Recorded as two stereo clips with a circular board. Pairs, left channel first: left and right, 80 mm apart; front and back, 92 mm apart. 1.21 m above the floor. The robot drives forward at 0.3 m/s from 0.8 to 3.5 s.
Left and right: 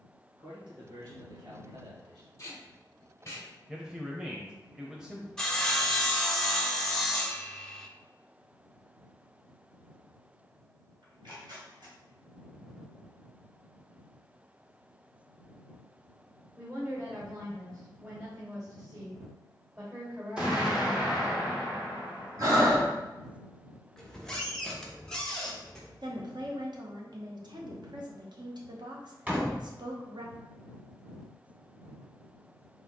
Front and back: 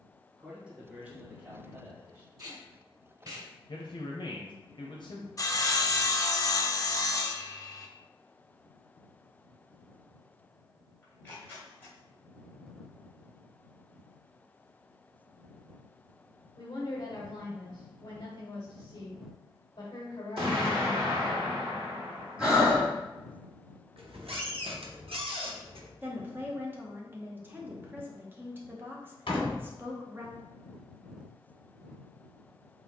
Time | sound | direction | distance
0.4 | a man speaking | 100° right | 1.5 m
2.4 | tape being pulled | 140° left | 1.7 m
3.7 | a man speaking | 5° right | 0.7 m
5.4 | sawing | 10° left | 0.6 m
11.0 | tearing paper | 70° right | 2.5 m
16.6 | a woman speaking | 40° right | 1.7 m
20.4 | an explosion | 165° right | 1.7 m
22.4 | breathing | 105° right | 1.6 m
24.0 | a squeak | 175° left | 0.9 m
26.0 | a woman speaking | 115° right | 0.9 m
29.3 | a door slam | 20° right | 1.5 m